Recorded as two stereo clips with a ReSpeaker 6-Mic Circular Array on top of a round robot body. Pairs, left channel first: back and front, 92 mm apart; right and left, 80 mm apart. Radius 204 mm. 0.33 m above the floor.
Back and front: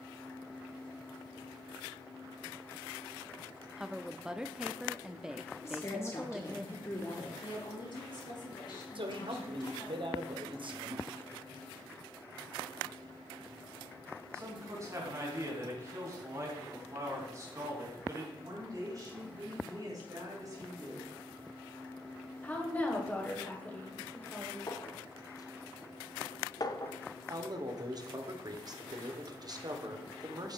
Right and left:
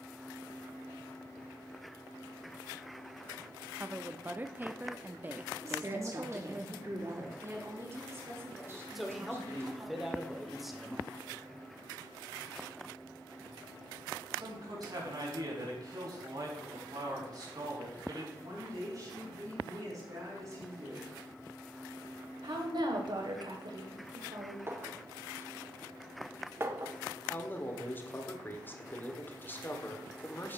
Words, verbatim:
Cover with buttered paper and bake. Bake them with a liquid. So how can you fit out of it? Some cooks have an idea that it kills the life of the flour and scald it, but it one day she'll be me as bad as he did. How now, daughter Kathleen? How little those clever Greeks have been able to discover the mercy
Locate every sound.
3.8 s a woman speaking: 75° left, 0.8 m
5.6 s a woman speaking: 130° left, 2 m
7.4 s a woman speaking: 145° left, 4 m
8.9 s a man speaking: straight ahead, 1.8 m
14.3 s a man speaking: 55° left, 4 m
18.4 s a woman speaking: 50° left, 5 m
22.4 s a woman speaking: 110° left, 2.5 m
24.7 s a clink: 145° left, 1.2 m
27.3 s a man speaking: 30° right, 1.8 m